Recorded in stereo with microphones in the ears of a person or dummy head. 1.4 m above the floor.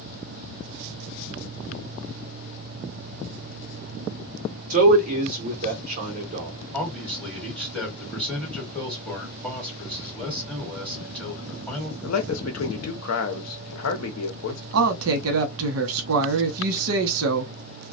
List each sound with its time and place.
4.7 s a man speaking: 40° right (ahead or behind), 0.8 m
6.7 s a man speaking: 5° left (ahead or behind), 1.4 m
12.0 s a man speaking: 80° left, 0.9 m
14.7 s a woman speaking: 80° right, 0.8 m